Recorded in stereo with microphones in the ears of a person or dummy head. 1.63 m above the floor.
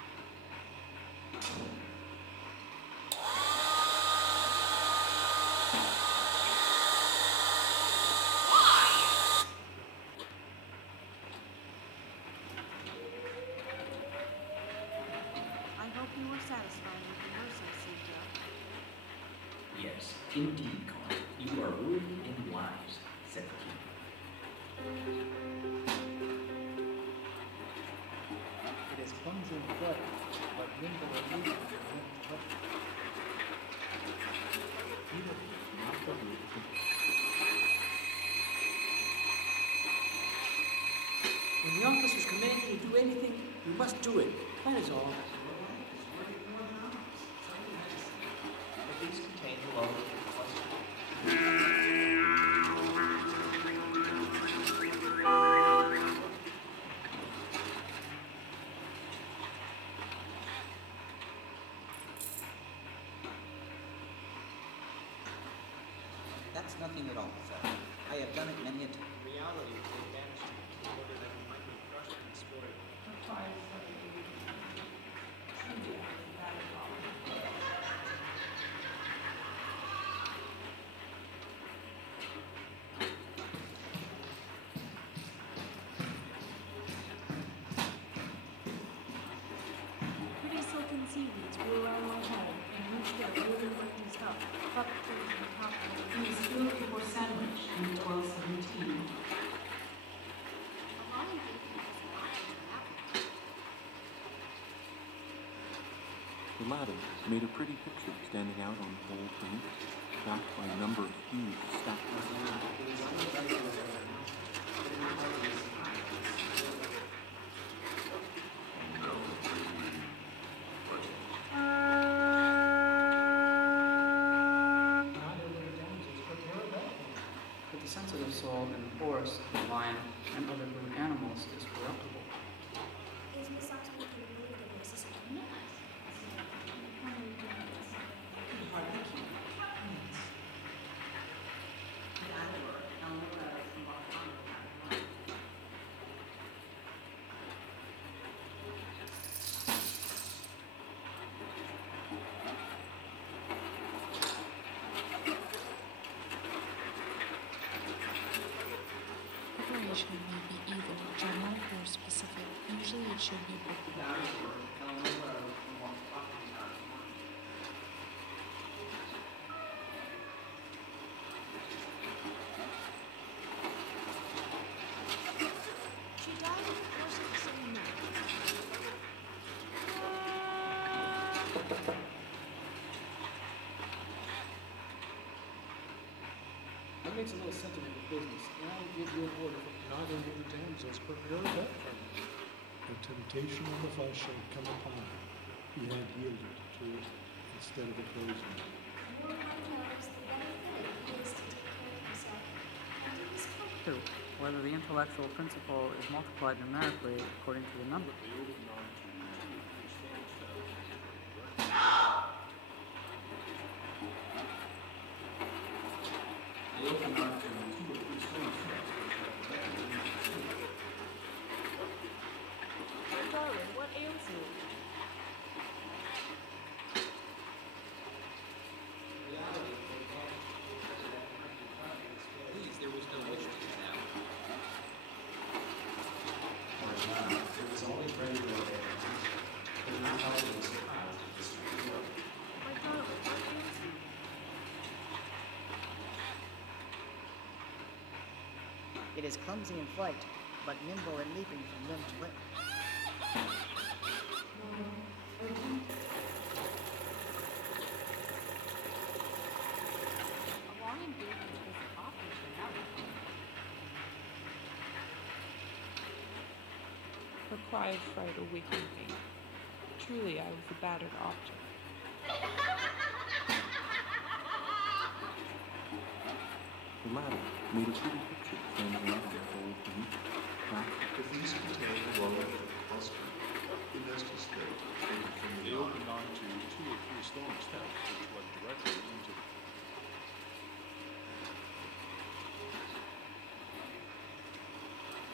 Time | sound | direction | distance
1.4 | a gunshot | 45° right (ahead or behind) | 4 m
3.1 | a hair dryer | 20° right (ahead or behind) | 0.6 m
8.4 | a shout | 60° right (ahead or behind) | 4.5 m
12.9 | an explosion | 45° right (ahead or behind) | 9 m
15.8 | a woman speaking | 80° right | 1.1 m
19.7 | a man speaking | 35° left (ahead or behind) | 3.5 m
24.8 | a piano | 50° right (ahead or behind) | 1.5 m
28.9 | a man speaking | 35° right (ahead or behind) | 1.3 m
35.1 | a man speaking | 40° left (ahead or behind) | 0.7 m
36.7 | a phone ringing | centre (ahead or behind) | 6 m
41.6 | a man speaking | 80° right | 1.4 m
45.3 | a man speaking | 85° right | 4 m
48.9 | a man speaking | 30° left (ahead or behind) | 3 m
51.1 | singing | 60° left (ahead or behind) | 1.4 m
55.2 | a car horn | 5° right (ahead or behind) | 3.5 m
61.9 | keys jangling | 35° right (ahead or behind) | 0.7 m
66.5 | a man speaking | 20° right (ahead or behind) | 2.0 m
69.1 | a man speaking | 40° right (ahead or behind) | 2.5 m
73.0 | a woman speaking | 10° right (ahead or behind) | 9 m
77.2 | laughter | 35° right (ahead or behind) | 6.5 m
83.5 | running footsteps | 10° right (ahead or behind) | 3.5 m
90.4 | a woman speaking | 65° right (ahead or behind) | 2 m
96.1 | a woman speaking | 15° left (ahead or behind) | 7.5 m
101.0 | a woman speaking | 70° right (ahead or behind) | 3 m
106.6 | a man speaking | 20° left (ahead or behind) | 0.6 m
112.1 | a man speaking | 65° right (ahead or behind) | 4.5 m
118.8 | a man speaking | 85° right | 4 m
121.5 | a flute | 75° left (ahead or behind) | 1.1 m
125.1 | a man speaking | 20° left (ahead or behind) | 5.5 m
127.7 | a man speaking | 10° right (ahead or behind) | 3 m
133.3 | a woman speaking | 85° right | 3.5 m
135.1 | a woman speaking | 5° left (ahead or behind) | 3 m
138.3 | a woman speaking | 65° right (ahead or behind) | 3 m
142.2 | a woman speaking | 85° right | 3 m
149.1 | a dropped coin | 40° right (ahead or behind) | 3 m
154.2 | a sliding door | 15° right (ahead or behind) | 4 m
159.6 | a woman speaking | 45° right (ahead or behind) | 0.6 m
163.9 | a woman speaking | 5° left (ahead or behind) | 4.5 m
169.5 | a cat meowing | 65° right (ahead or behind) | 8 m
176.2 | a woman speaking | 80° right | 1.0 m
179.9 | a violin | 10° right (ahead or behind) | 0.8 m
181.6 | knocking | 25° right (ahead or behind) | 1.8 m
187.0 | a man speaking | 10° left (ahead or behind) | 2 m
189.8 | a man speaking | 45° right (ahead or behind) | 1.6 m
192.9 | a man speaking | 50° right (ahead or behind) | 1.2 m
199.0 | a woman speaking | 70° right (ahead or behind) | 5 m
203.9 | a man speaking | 70° left (ahead or behind) | 0.5 m
208.2 | a man speaking | 15° left (ahead or behind) | 3 m
211.7 | a scream | 45° right (ahead or behind) | 4 m
216.7 | a man speaking | 15° left (ahead or behind) | 8.5 m
223.1 | a woman speaking | 25° left (ahead or behind) | 1.1 m
229.1 | a man speaking | 20° right (ahead or behind) | 6.5 m
232.5 | a man speaking | 70° right (ahead or behind) | 1.5 m
236.8 | a man speaking | 30° right (ahead or behind) | 8.5 m
242.6 | a woman speaking | 65° left (ahead or behind) | 1.4 m
249.2 | a man speaking | 5° right (ahead or behind) | 0.6 m
252.5 | laughter | 35° right (ahead or behind) | 0.8 m
254.5 | a woman speaking | 20° right (ahead or behind) | 5.5 m
255.9 | boiling | 50° right (ahead or behind) | 1.0 m
260.7 | a woman speaking | 5° left (ahead or behind) | 1.1 m
267.5 | a woman speaking | 35° left (ahead or behind) | 0.6 m
272.2 | laughter | 5° left (ahead or behind) | 1.2 m
277.0 | a man speaking | 15° left (ahead or behind) | 0.6 m
281.2 | a man speaking | 55° right (ahead or behind) | 2.5 m
285.6 | a man speaking | centre (ahead or behind) | 1.2 m